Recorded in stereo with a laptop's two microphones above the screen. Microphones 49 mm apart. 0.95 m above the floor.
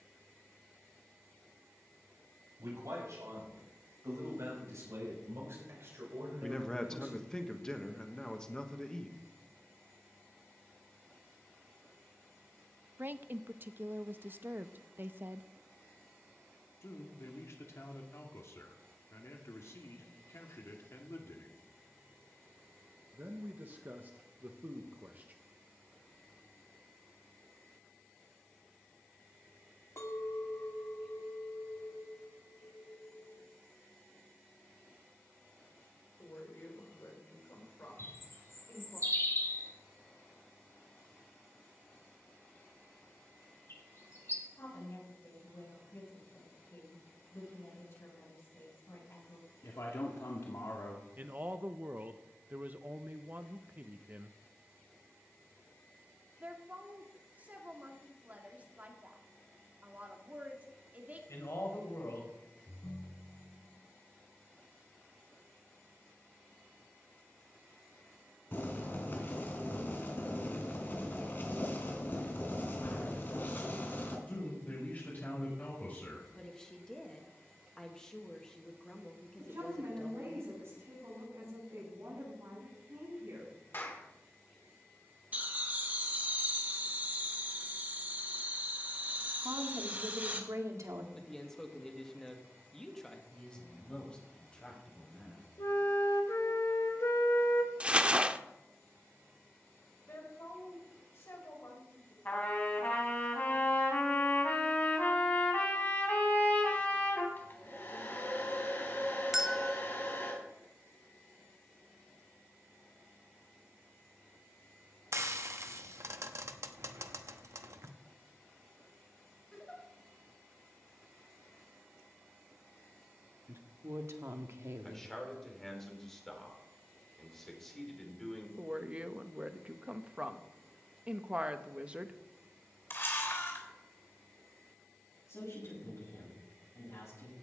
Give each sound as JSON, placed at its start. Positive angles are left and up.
{"t": 2.6, "sound": "a man speaking", "side_deg": -80, "distance_m": 8.0}
{"t": 6.4, "sound": "a man speaking", "side_deg": 15, "distance_m": 1.2}
{"t": 13.0, "sound": "a woman speaking", "side_deg": -45, "distance_m": 0.7}
{"t": 16.8, "sound": "a man speaking", "side_deg": 60, "distance_m": 2.0}
{"t": 23.1, "sound": "a man speaking", "side_deg": -40, "distance_m": 1.0}
{"t": 30.0, "sound": "a clink", "side_deg": 70, "distance_m": 1.6}
{"t": 36.2, "sound": "a woman speaking", "side_deg": 50, "distance_m": 4.5}
{"t": 38.0, "sound": "a bird", "side_deg": 60, "distance_m": 3.0}
{"t": 44.6, "sound": "a woman speaking", "side_deg": 60, "distance_m": 7.5}
{"t": 49.6, "sound": "a man speaking", "side_deg": 80, "distance_m": 1.8}
{"t": 51.2, "sound": "a man speaking", "side_deg": -35, "distance_m": 0.6}
{"t": 56.4, "sound": "a woman speaking", "side_deg": -35, "distance_m": 2.5}
{"t": 61.3, "sound": "a man speaking", "side_deg": 80, "distance_m": 4.0}
{"t": 62.7, "sound": "a ringtone", "side_deg": 50, "distance_m": 3.5}
{"t": 68.5, "sound": "boiling", "side_deg": 40, "distance_m": 3.5}
{"t": 74.3, "sound": "a man speaking", "side_deg": 30, "distance_m": 5.5}
{"t": 76.3, "sound": "a woman speaking", "side_deg": 15, "distance_m": 1.2}
{"t": 79.4, "sound": "a woman speaking", "side_deg": -65, "distance_m": 8.0}
{"t": 83.7, "sound": "a clap", "side_deg": 50, "distance_m": 1.9}
{"t": 85.3, "sound": "laughter", "side_deg": -30, "distance_m": 1.1}
{"t": 89.4, "sound": "a woman speaking", "side_deg": -80, "distance_m": 1.9}
{"t": 91.1, "sound": "a man speaking", "side_deg": 10, "distance_m": 1.5}
{"t": 93.3, "sound": "a man speaking", "side_deg": 20, "distance_m": 6.0}
{"t": 95.6, "sound": "a flute", "side_deg": 70, "distance_m": 1.8}
{"t": 97.8, "sound": "crumpling", "side_deg": -25, "distance_m": 0.8}
{"t": 100.1, "sound": "a woman speaking", "side_deg": 55, "distance_m": 5.5}
{"t": 102.2, "sound": "a trumpet", "side_deg": 30, "distance_m": 4.0}
{"t": 107.4, "sound": "a hair dryer", "side_deg": 50, "distance_m": 4.0}
{"t": 109.3, "sound": "a bell", "side_deg": -10, "distance_m": 0.9}
{"t": 115.1, "sound": "frying", "side_deg": -65, "distance_m": 0.8}
{"t": 119.5, "sound": "a giggle", "side_deg": 10, "distance_m": 6.0}
{"t": 123.5, "sound": "a woman speaking", "side_deg": -65, "distance_m": 1.6}
{"t": 124.8, "sound": "a man speaking", "side_deg": 5, "distance_m": 4.0}
{"t": 128.6, "sound": "a woman speaking", "side_deg": -25, "distance_m": 0.8}
{"t": 132.9, "sound": "a camera shutter", "side_deg": 55, "distance_m": 3.5}
{"t": 135.3, "sound": "a man speaking", "side_deg": 70, "distance_m": 8.5}